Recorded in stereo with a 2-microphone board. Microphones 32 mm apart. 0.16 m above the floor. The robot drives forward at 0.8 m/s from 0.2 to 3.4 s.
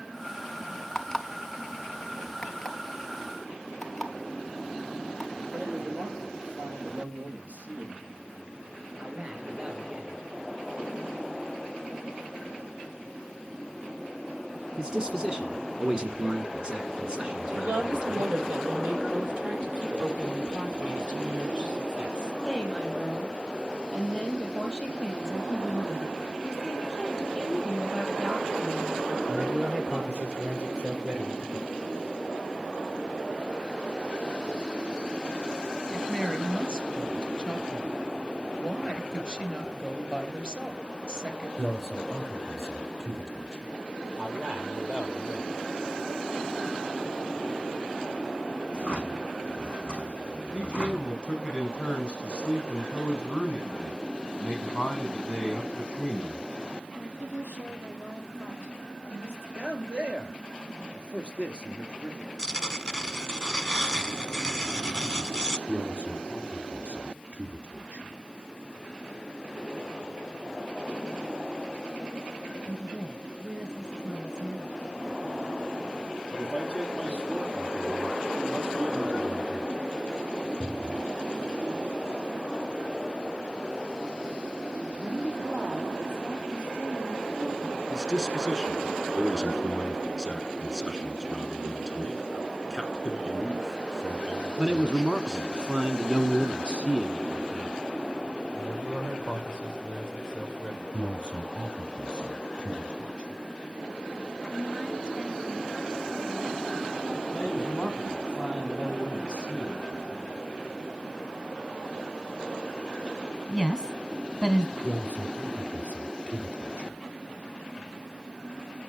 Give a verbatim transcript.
His disposition always inclined to accept concessions. Well, I just wondered that when they both tried to keep open the podcast to much success. Hey, my girl. And then before she came, he wondered, is they can't do anything without a doctor? Your hypothesis lends itself better. If Mary must go to Cheltenham, why could she not go by herself? Second. He also offered himself to the doctor. I ran without a ring. He Campbell took it in turns to sleep in Cohen's room at night, and they divided the day up between them. Down there. First this and then three. He also offered himself to the torture. If I take my sword, you must be able to. His disposition always inclined to accept concessions rather than to make them, kept him aloof from all. But it was remarkable to find a young woman seeing it like that. And your hypothesis lends itself ready. He also offered himself to the torture. It was remarkable to find a young woman seeing it. Yes, but in... He also offered himself to the torture.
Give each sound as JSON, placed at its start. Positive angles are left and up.
{"t": 0.9, "sound": "an alarm clock", "side_deg": 20, "distance_m": 0.8}
{"t": 5.5, "sound": "a man speaking", "side_deg": -55, "distance_m": 7.0}
{"t": 9.0, "sound": "a man speaking", "side_deg": -40, "distance_m": 2.5}
{"t": 14.8, "sound": "a man speaking", "side_deg": -30, "distance_m": 1.5}
{"t": 17.5, "sound": "a woman speaking", "side_deg": -65, "distance_m": 5.0}
{"t": 22.4, "sound": "a woman speaking", "side_deg": 15, "distance_m": 4.0}
{"t": 29.3, "sound": "a man speaking", "side_deg": -60, "distance_m": 3.5}
{"t": 35.9, "sound": "a woman speaking", "side_deg": -40, "distance_m": 3.0}
{"t": 41.6, "sound": "a man speaking", "side_deg": 10, "distance_m": 5.5}
{"t": 44.2, "sound": "a man speaking", "side_deg": -55, "distance_m": 4.5}
{"t": 48.7, "sound": "a drawer", "side_deg": 25, "distance_m": 6.0}
{"t": 50.5, "sound": "a man speaking", "side_deg": 20, "distance_m": 8.0}
{"t": 57.0, "sound": "a woman speaking", "side_deg": -75, "distance_m": 5.5}
{"t": 59.5, "sound": "a man speaking", "side_deg": -30, "distance_m": 3.5}
{"t": 62.4, "sound": "tearing paper", "side_deg": 15, "distance_m": 1.1}
{"t": 65.7, "sound": "a man speaking", "side_deg": -55, "distance_m": 2.5}
{"t": 72.7, "sound": "a woman speaking", "side_deg": -30, "distance_m": 1.8}
{"t": 76.3, "sound": "a man speaking", "side_deg": -25, "distance_m": 4.5}
{"t": 80.6, "sound": "a cupboard door", "side_deg": 20, "distance_m": 3.0}
{"t": 84.7, "sound": "a woman speaking", "side_deg": -75, "distance_m": 5.5}
{"t": 87.9, "sound": "a man speaking", "side_deg": -5, "distance_m": 1.7}
{"t": 94.6, "sound": "a man speaking", "side_deg": -35, "distance_m": 1.2}
{"t": 98.5, "sound": "a man speaking", "side_deg": 5, "distance_m": 7.0}
{"t": 100.9, "sound": "a man speaking", "side_deg": 20, "distance_m": 5.0}
{"t": 104.5, "sound": "a woman speaking", "side_deg": -30, "distance_m": 1.8}
{"t": 107.3, "sound": "a man speaking", "side_deg": 20, "distance_m": 8.0}
{"t": 113.5, "sound": "a woman speaking", "side_deg": 20, "distance_m": 1.0}
{"t": 114.8, "sound": "a man speaking", "side_deg": -60, "distance_m": 3.0}